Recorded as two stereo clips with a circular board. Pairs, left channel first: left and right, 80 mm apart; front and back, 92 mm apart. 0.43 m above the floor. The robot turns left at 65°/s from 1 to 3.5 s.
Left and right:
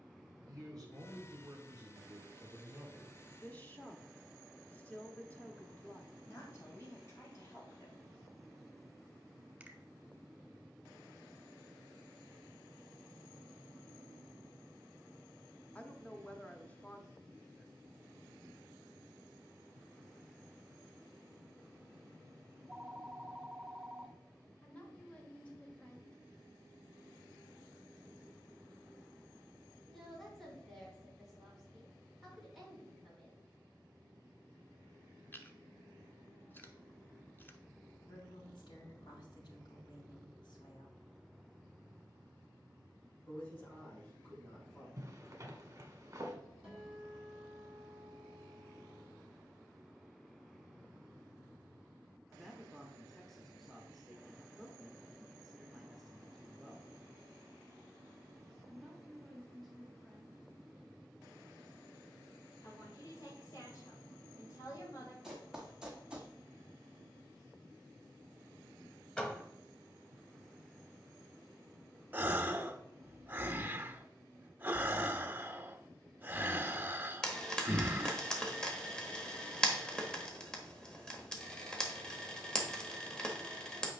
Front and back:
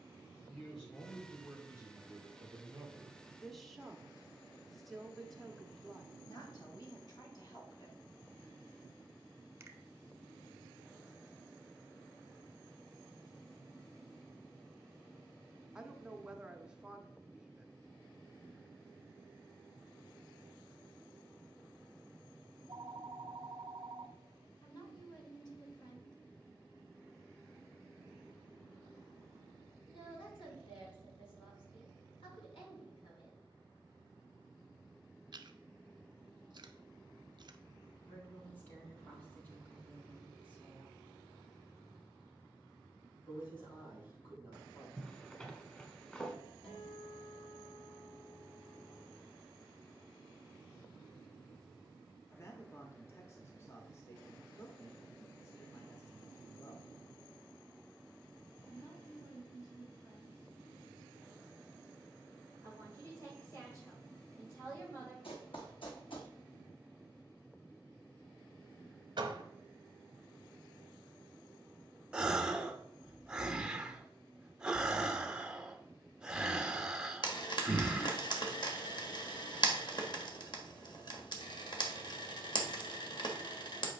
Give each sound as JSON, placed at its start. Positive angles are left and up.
{"t": 0.5, "sound": "a man speaking", "azimuth_deg": -85, "distance_m": 1.4}
{"t": 3.4, "sound": "a woman speaking", "azimuth_deg": 90, "distance_m": 0.9}
{"t": 6.3, "sound": "a woman speaking", "azimuth_deg": 35, "distance_m": 2.5}
{"t": 9.6, "sound": "a finger snap", "azimuth_deg": -150, "distance_m": 1.0}
{"t": 15.8, "sound": "a woman speaking", "azimuth_deg": 120, "distance_m": 0.7}
{"t": 22.5, "sound": "a phone ringing", "azimuth_deg": 180, "distance_m": 0.6}
{"t": 24.6, "sound": "a woman speaking", "azimuth_deg": 20, "distance_m": 2.0}
{"t": 29.9, "sound": "a woman speaking", "azimuth_deg": 0, "distance_m": 3.5}
{"t": 35.3, "sound": "chewing", "azimuth_deg": 150, "distance_m": 0.6}
{"t": 38.0, "sound": "a woman speaking", "azimuth_deg": 70, "distance_m": 3.0}
{"t": 43.3, "sound": "a man speaking", "azimuth_deg": 25, "distance_m": 4.0}
{"t": 45.0, "sound": "a zipper", "azimuth_deg": -65, "distance_m": 1.5}
{"t": 46.6, "sound": "a guitar", "azimuth_deg": -10, "distance_m": 3.0}
{"t": 52.3, "sound": "a man speaking", "azimuth_deg": 5, "distance_m": 0.9}
{"t": 58.6, "sound": "a woman speaking", "azimuth_deg": 0, "distance_m": 1.4}
{"t": 62.6, "sound": "a woman speaking", "azimuth_deg": 50, "distance_m": 2.0}
{"t": 65.2, "sound": "running footsteps", "azimuth_deg": -5, "distance_m": 1.8}
{"t": 69.2, "sound": "a door slam", "azimuth_deg": 165, "distance_m": 1.0}
{"t": 72.1, "sound": "a gasp", "azimuth_deg": -115, "distance_m": 0.6}
{"t": 77.2, "sound": "frying", "azimuth_deg": 10, "distance_m": 1.3}